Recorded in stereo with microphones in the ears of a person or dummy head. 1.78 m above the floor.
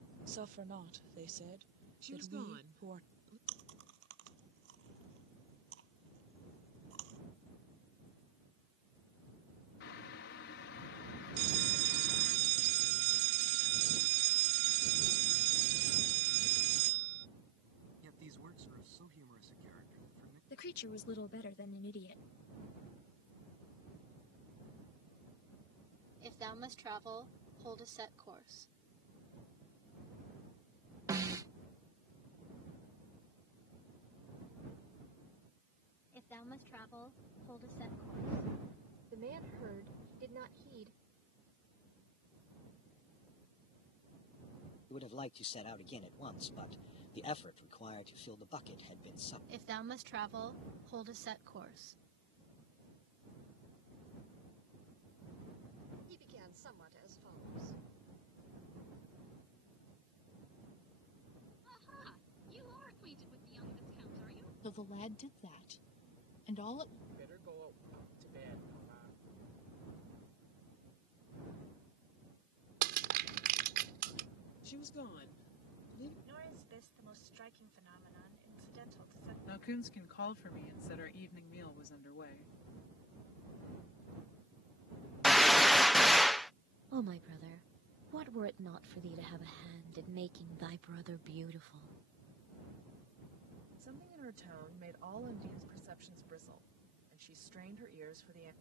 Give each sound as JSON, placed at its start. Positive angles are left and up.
{"t": 0.3, "sound": "a woman speaking", "side_deg": -50}
{"t": 2.0, "sound": "a woman speaking", "side_deg": -55}
{"t": 3.5, "sound": "chewing", "side_deg": -80}
{"t": 9.8, "sound": "boiling", "side_deg": 55}
{"t": 11.4, "sound": "a bell", "side_deg": -60}
{"t": 18.0, "sound": "a man speaking", "side_deg": -80}
{"t": 20.5, "sound": "a woman speaking", "side_deg": 70}
{"t": 26.2, "sound": "a woman speaking", "side_deg": -20}
{"t": 31.1, "sound": "a snare drum", "side_deg": -25}
{"t": 36.1, "sound": "a woman speaking", "side_deg": 10}
{"t": 39.1, "sound": "a woman speaking", "side_deg": -60}
{"t": 44.9, "sound": "a man speaking", "side_deg": 40}
{"t": 49.5, "sound": "a woman speaking", "side_deg": -65}
{"t": 56.1, "sound": "a woman speaking", "side_deg": -80}
{"t": 61.6, "sound": "a woman speaking", "side_deg": 0}
{"t": 64.6, "sound": "a woman speaking", "side_deg": 45}
{"t": 67.1, "sound": "a woman speaking", "side_deg": -70}
{"t": 72.8, "sound": "crushing", "side_deg": -55}
{"t": 74.7, "sound": "a woman speaking", "side_deg": 65}
{"t": 76.2, "sound": "a woman speaking", "side_deg": -85}
{"t": 79.5, "sound": "a woman speaking", "side_deg": 55}
{"t": 85.2, "sound": "a gunshot", "side_deg": -5}
{"t": 86.9, "sound": "a woman speaking", "side_deg": -70}
{"t": 93.8, "sound": "a woman speaking", "side_deg": -55}